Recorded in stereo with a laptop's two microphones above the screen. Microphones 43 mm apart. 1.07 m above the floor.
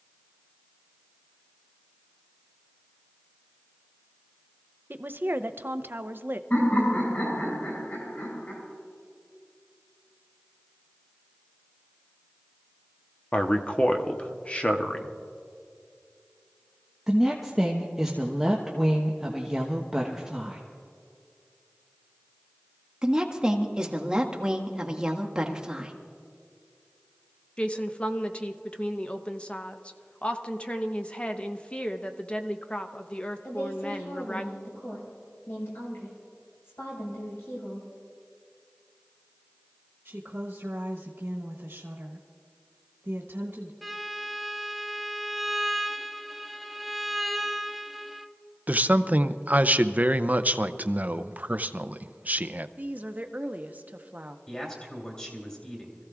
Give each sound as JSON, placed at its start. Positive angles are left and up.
{"t": 4.9, "sound": "a woman speaking", "side_deg": -50, "distance_m": 0.5}
{"t": 6.5, "sound": "laughter", "side_deg": 45, "distance_m": 6.0}
{"t": 13.3, "sound": "a man speaking", "side_deg": 30, "distance_m": 0.8}
{"t": 17.1, "sound": "a woman speaking", "side_deg": -10, "distance_m": 1.0}
{"t": 23.0, "sound": "a woman speaking", "side_deg": -20, "distance_m": 1.6}
{"t": 27.6, "sound": "a woman speaking", "side_deg": 25, "distance_m": 0.8}
{"t": 33.4, "sound": "a woman speaking", "side_deg": 75, "distance_m": 4.5}
{"t": 40.0, "sound": "a woman speaking", "side_deg": -60, "distance_m": 1.1}
{"t": 43.8, "sound": "a violin", "side_deg": 0, "distance_m": 0.5}
{"t": 48.7, "sound": "a man speaking", "side_deg": -40, "distance_m": 0.5}
{"t": 52.8, "sound": "a woman speaking", "side_deg": -40, "distance_m": 0.8}
{"t": 54.5, "sound": "a man speaking", "side_deg": 25, "distance_m": 2.0}